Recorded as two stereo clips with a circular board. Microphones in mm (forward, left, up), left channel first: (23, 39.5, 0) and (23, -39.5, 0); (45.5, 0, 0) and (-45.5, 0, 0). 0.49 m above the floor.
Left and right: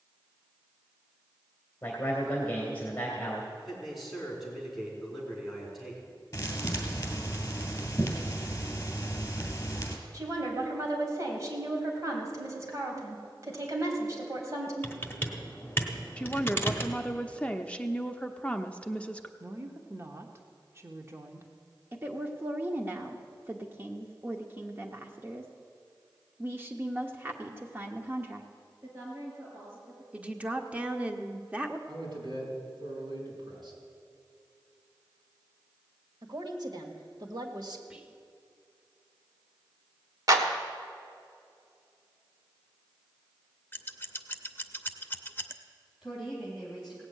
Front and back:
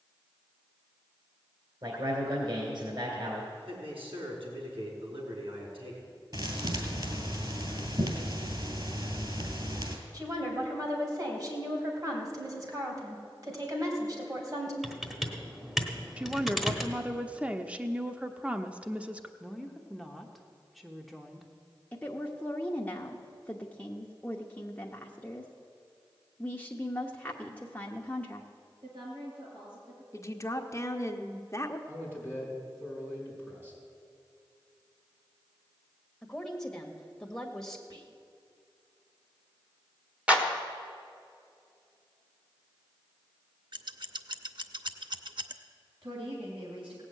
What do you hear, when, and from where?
1.8 s a man speaking: 155° left, 2.5 m
3.6 s a man speaking: straight behind, 4.5 m
6.3 s a thud: 145° left, 2.5 m
10.1 s a woman speaking: 135° right, 3.5 m
14.8 s typing on a keyboard: 100° left, 1.3 m
16.2 s a woman speaking: 130° left, 0.7 m
19.4 s a woman speaking: 90° right, 1.0 m
21.9 s a woman speaking: 60° right, 0.9 m
28.8 s a woman speaking: 150° right, 6.5 m
30.1 s a woman speaking: 30° right, 0.9 m
31.9 s a man speaking: 115° right, 4.5 m
36.2 s a woman speaking: 85° right, 1.8 m
37.9 s whispering: 165° right, 1.2 m
40.3 s a clap: 110° right, 1.4 m
43.7 s scissors: 150° left, 0.6 m
46.0 s a woman speaking: 175° right, 3 m